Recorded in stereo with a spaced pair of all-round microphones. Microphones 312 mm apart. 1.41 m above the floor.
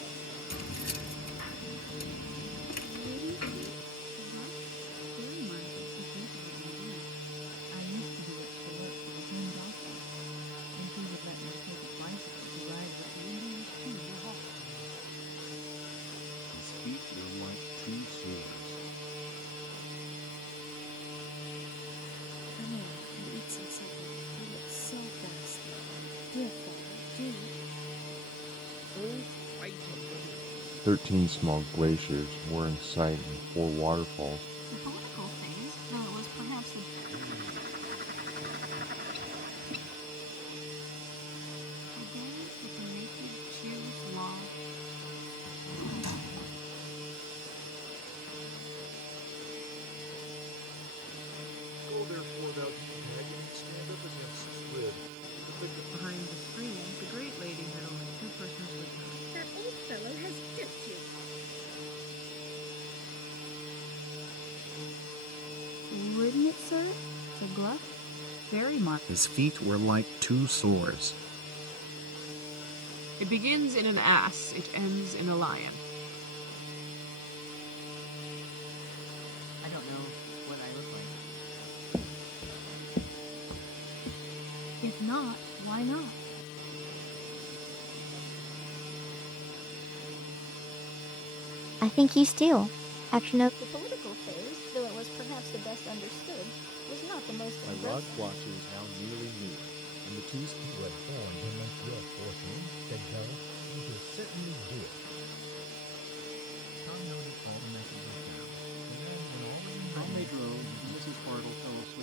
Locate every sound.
0.5 s keys jangling: 55° left (ahead or behind)
2.8 s a woman speaking: 35° right (ahead or behind)
7.7 s a woman speaking: 60° right (ahead or behind)
13.2 s a woman speaking: 15° right (ahead or behind)
16.5 s a man speaking: 65° left (ahead or behind)
22.6 s a woman speaking: 30° left (ahead or behind)
28.9 s a woman speaking: centre (ahead or behind)
30.9 s a man speaking: 15° right (ahead or behind)
34.7 s a woman speaking: 65° right (ahead or behind)
37.0 s a bird: 35° right (ahead or behind)
42.0 s a woman speaking: 60° right (ahead or behind)
45.5 s a drawer: 65° left (ahead or behind)
51.9 s a man speaking: 55° right (ahead or behind)
55.9 s a woman speaking: centre (ahead or behind)
59.3 s a woman speaking: 30° right (ahead or behind)
65.9 s a woman speaking: 60° left (ahead or behind)
69.1 s a man speaking: 55° right (ahead or behind)
73.2 s a woman speaking: 70° right (ahead or behind)
79.6 s a man speaking: 85° left
81.9 s footsteps: 10° right (ahead or behind); by 84.2 s 65° left (ahead or behind)
84.8 s a woman speaking: 60° left (ahead or behind)
91.8 s a woman speaking: 5° right (ahead or behind)
93.6 s a woman speaking: 10° left (ahead or behind)
97.7 s a man speaking: 15° right (ahead or behind)
100.6 s a man speaking: 35° right (ahead or behind)
106.8 s a man speaking: 55° right (ahead or behind)
110.0 s a man speaking: 80° right